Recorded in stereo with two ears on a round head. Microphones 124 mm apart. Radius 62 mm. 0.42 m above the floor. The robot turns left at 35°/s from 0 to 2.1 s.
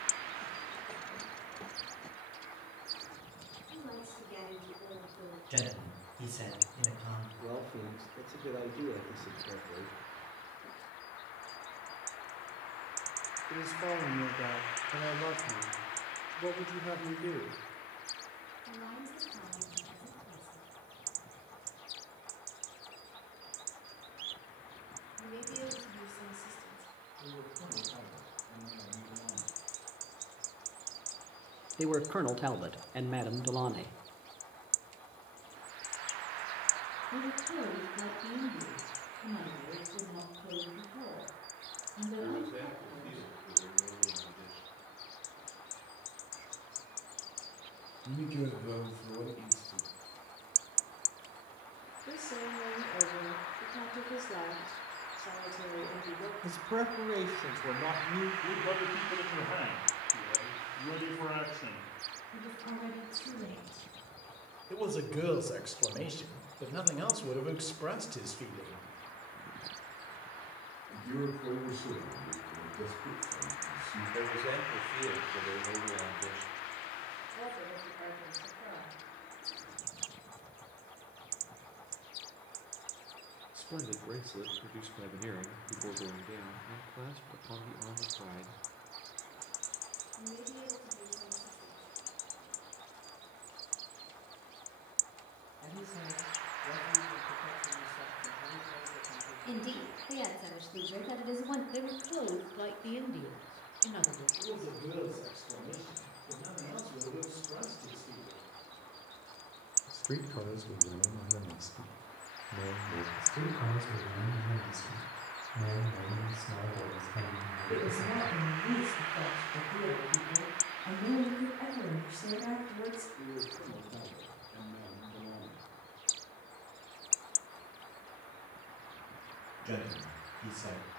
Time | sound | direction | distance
3.7 | a woman speaking | 15° left (ahead or behind) | 5 m
5.5 | a man speaking | 45° right (ahead or behind) | 3.5 m
7.4 | a man speaking | 30° right (ahead or behind) | 1.5 m
13.5 | a man speaking | 20° left (ahead or behind) | 1.2 m
18.7 | a woman speaking | 30° left (ahead or behind) | 4 m
25.2 | a woman speaking | 55° left (ahead or behind) | 3 m
27.2 | a man speaking | 10° right (ahead or behind) | 5 m
31.8 | a man speaking | 10° right (ahead or behind) | 0.8 m
37.1 | a woman speaking | 35° right (ahead or behind) | 3.5 m
42.2 | a man speaking | 10° right (ahead or behind) | 5.5 m
48.0 | a man speaking | 20° left (ahead or behind) | 4 m
52.1 | a woman speaking | 30° left (ahead or behind) | 1.2 m
56.4 | a man speaking | 25° right (ahead or behind) | 1.1 m
58.4 | a man speaking | 25° left (ahead or behind) | 2 m
62.3 | a woman speaking | 60° left (ahead or behind) | 3 m
64.7 | a man speaking | centre (ahead or behind) | 1.7 m
70.9 | a man speaking | 20° right (ahead or behind) | 6 m
74.1 | a man speaking | 20° right (ahead or behind) | 1.9 m
77.3 | a woman speaking | 35° right (ahead or behind) | 4.5 m
83.5 | a man speaking | 10° right (ahead or behind) | 0.8 m
90.2 | a woman speaking | 30° right (ahead or behind) | 5.5 m
95.6 | a man speaking | 25° right (ahead or behind) | 3 m
99.5 | a woman speaking | 35° left (ahead or behind) | 2.5 m
101.7 | a woman speaking | 55° left (ahead or behind) | 1.4 m
104.4 | a man speaking | 30° right (ahead or behind) | 6.5 m
109.9 | a man speaking | 25° left (ahead or behind) | 1.3 m
113.2 | a man speaking | 30° left (ahead or behind) | 3 m
117.7 | a woman speaking | 10° left (ahead or behind) | 4 m
123.2 | a man speaking | 65° left (ahead or behind) | 6 m
129.7 | a man speaking | 40° right (ahead or behind) | 7.5 m